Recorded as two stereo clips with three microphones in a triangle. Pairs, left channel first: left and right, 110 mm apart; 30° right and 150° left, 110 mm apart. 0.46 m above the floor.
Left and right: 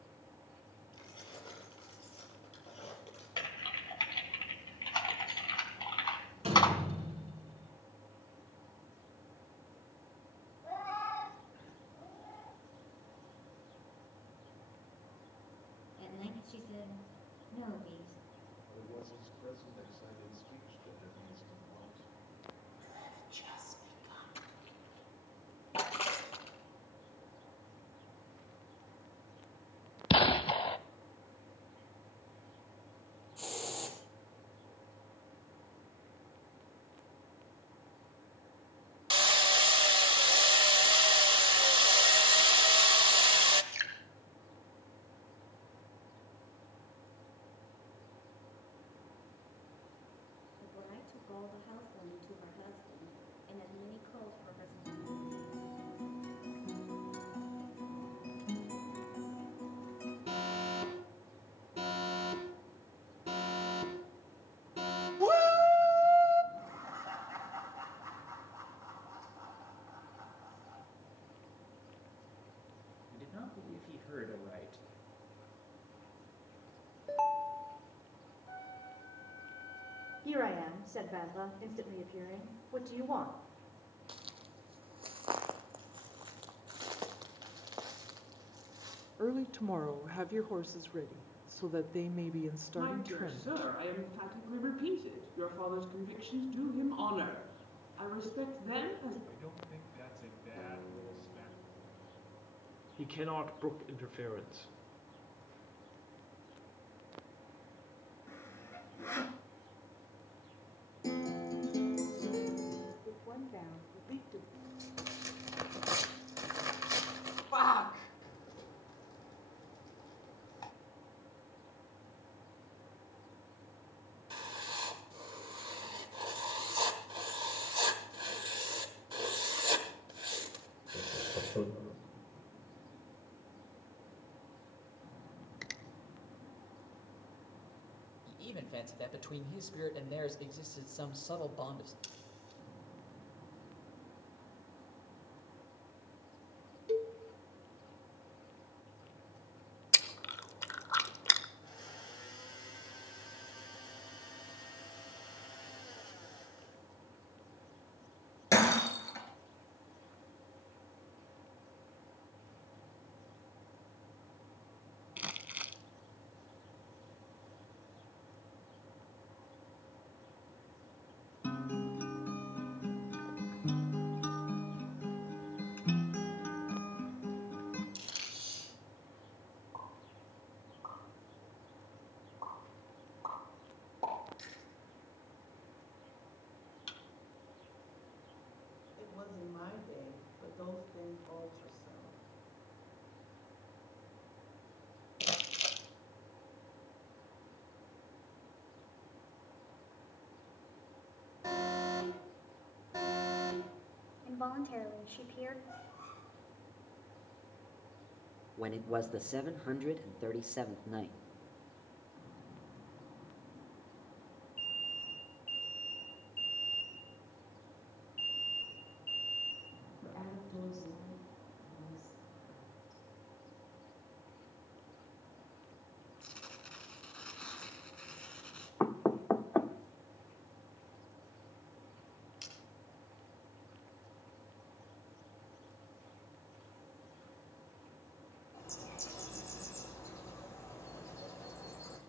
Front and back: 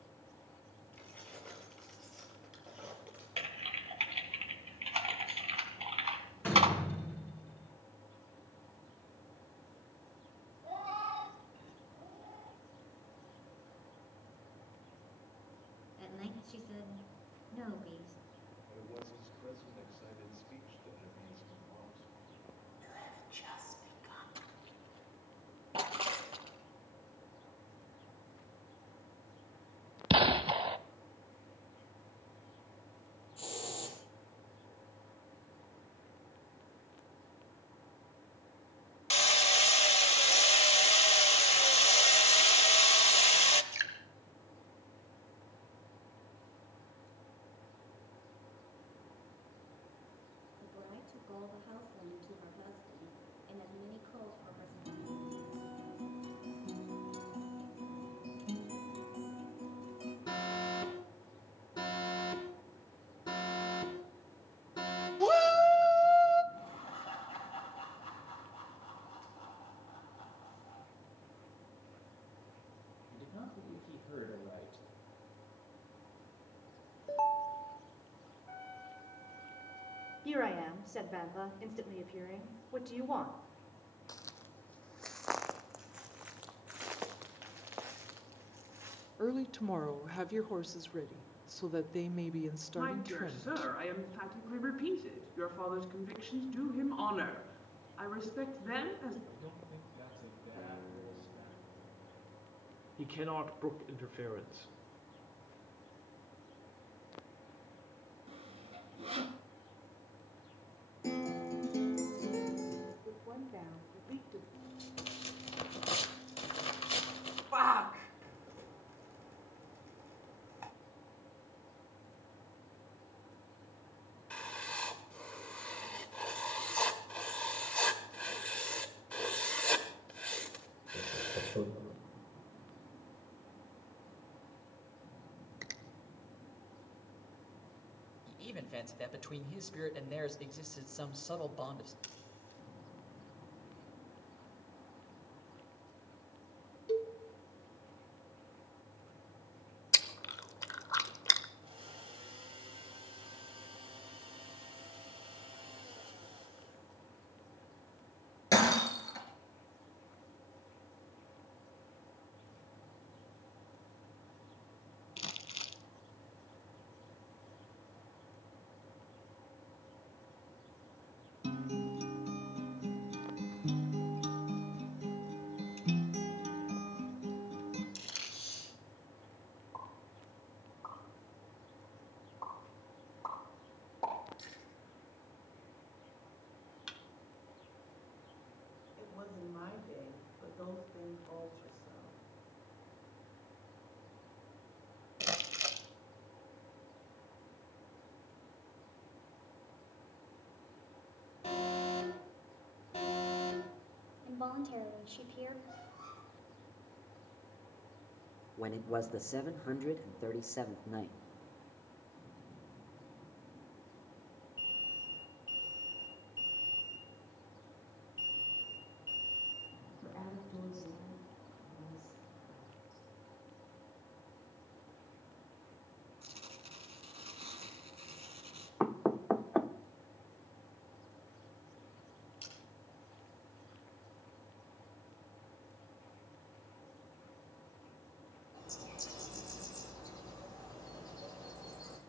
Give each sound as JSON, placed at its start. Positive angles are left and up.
{"t": 0.9, "sound": "keys jangling", "azimuth_deg": 45, "distance_m": 6.0}
{"t": 3.4, "sound": "typing on a keyboard", "azimuth_deg": 135, "distance_m": 1.7}
{"t": 6.4, "sound": "a door slam", "azimuth_deg": -105, "distance_m": 4.0}
{"t": 10.6, "sound": "a cat meowing", "azimuth_deg": 155, "distance_m": 1.5}
{"t": 16.0, "sound": "a woman speaking", "azimuth_deg": 60, "distance_m": 5.5}
{"t": 18.7, "sound": "a man speaking", "azimuth_deg": 50, "distance_m": 8.5}
{"t": 22.8, "sound": "whispering", "azimuth_deg": -100, "distance_m": 1.9}
{"t": 24.4, "sound": "crushing", "azimuth_deg": 110, "distance_m": 6.0}
{"t": 30.1, "sound": "a gunshot", "azimuth_deg": 120, "distance_m": 0.5}
{"t": 33.4, "sound": "a hiss", "azimuth_deg": 0, "distance_m": 3.5}
{"t": 39.1, "sound": "hammering", "azimuth_deg": -50, "distance_m": 0.8}
{"t": 43.7, "sound": "dripping", "azimuth_deg": -150, "distance_m": 1.4}
{"t": 50.6, "sound": "a woman speaking", "azimuth_deg": 115, "distance_m": 5.5}
{"t": 54.9, "sound": "a guitar", "azimuth_deg": 155, "distance_m": 4.0}
{"t": 60.3, "sound": "an alarm", "azimuth_deg": -80, "distance_m": 3.5}
{"t": 65.2, "sound": "a shout", "azimuth_deg": -120, "distance_m": 0.8}
{"t": 66.5, "sound": "laughter", "azimuth_deg": -30, "distance_m": 2.5}
{"t": 73.1, "sound": "a man speaking", "azimuth_deg": 0, "distance_m": 5.5}
{"t": 77.1, "sound": "a ringtone", "azimuth_deg": 0, "distance_m": 1.1}
{"t": 78.5, "sound": "a trumpet", "azimuth_deg": 40, "distance_m": 6.5}
{"t": 80.2, "sound": "a woman speaking", "azimuth_deg": -115, "distance_m": 1.5}
{"t": 84.1, "sound": "footsteps", "azimuth_deg": -80, "distance_m": 0.7}
{"t": 89.2, "sound": "a woman speaking", "azimuth_deg": -120, "distance_m": 0.8}
{"t": 92.8, "sound": "a woman speaking", "azimuth_deg": -110, "distance_m": 4.5}
{"t": 99.3, "sound": "a man speaking", "azimuth_deg": 180, "distance_m": 3.0}
{"t": 100.6, "sound": "a guitar", "azimuth_deg": 40, "distance_m": 9.0}
{"t": 103.0, "sound": "a woman speaking", "azimuth_deg": -155, "distance_m": 1.1}
{"t": 108.3, "sound": "sawing", "azimuth_deg": 155, "distance_m": 0.9}
{"t": 111.0, "sound": "a guitar", "azimuth_deg": 35, "distance_m": 2.0}
{"t": 113.0, "sound": "a woman speaking", "azimuth_deg": 120, "distance_m": 1.3}
{"t": 114.5, "sound": "tearing paper", "azimuth_deg": -35, "distance_m": 1.4}
{"t": 117.5, "sound": "a shout", "azimuth_deg": 100, "distance_m": 1.0}
{"t": 124.3, "sound": "writing", "azimuth_deg": -105, "distance_m": 1.7}
{"t": 130.9, "sound": "laughter", "azimuth_deg": 155, "distance_m": 1.9}
{"t": 135.6, "sound": "a finger snap", "azimuth_deg": 170, "distance_m": 0.8}
{"t": 138.3, "sound": "a man speaking", "azimuth_deg": 55, "distance_m": 1.8}
{"t": 142.0, "sound": "scissors", "azimuth_deg": -100, "distance_m": 3.0}
{"t": 146.9, "sound": "a cowbell", "azimuth_deg": -70, "distance_m": 0.8}
{"t": 149.9, "sound": "chewing", "azimuth_deg": 25, "distance_m": 0.6}
{"t": 151.6, "sound": "a blender", "azimuth_deg": 130, "distance_m": 3.0}
{"t": 158.5, "sound": "breaking glass", "azimuth_deg": 30, "distance_m": 3.5}
{"t": 165.2, "sound": "crumpling", "azimuth_deg": -15, "distance_m": 0.6}
{"t": 171.4, "sound": "a guitar", "azimuth_deg": 165, "distance_m": 1.6}
{"t": 177.9, "sound": "tape being pulled", "azimuth_deg": -55, "distance_m": 9.5}
{"t": 179.7, "sound": "a pop", "azimuth_deg": -75, "distance_m": 7.0}
{"t": 184.4, "sound": "chewing", "azimuth_deg": 5, "distance_m": 9.0}
{"t": 186.9, "sound": "a thud", "azimuth_deg": 65, "distance_m": 1.5}
{"t": 189.0, "sound": "a woman speaking", "azimuth_deg": 35, "distance_m": 5.5}
{"t": 195.2, "sound": "crumpling", "azimuth_deg": 90, "distance_m": 0.9}
{"t": 201.4, "sound": "an alarm", "azimuth_deg": -35, "distance_m": 4.0}
{"t": 204.2, "sound": "a woman speaking", "azimuth_deg": 160, "distance_m": 2.5}
{"t": 205.7, "sound": "a squeak", "azimuth_deg": 25, "distance_m": 9.0}
{"t": 208.6, "sound": "a man speaking", "azimuth_deg": -30, "distance_m": 1.0}
{"t": 214.6, "sound": "an alarm", "azimuth_deg": 15, "distance_m": 5.0}
{"t": 220.0, "sound": "a woman speaking", "azimuth_deg": 35, "distance_m": 4.0}
{"t": 226.2, "sound": "tearing paper", "azimuth_deg": 170, "distance_m": 1.6}
{"t": 228.8, "sound": "knocking", "azimuth_deg": 60, "distance_m": 0.6}
{"t": 232.4, "sound": "scissors", "azimuth_deg": -5, "distance_m": 9.5}
{"t": 238.5, "sound": "a bird", "azimuth_deg": 25, "distance_m": 8.5}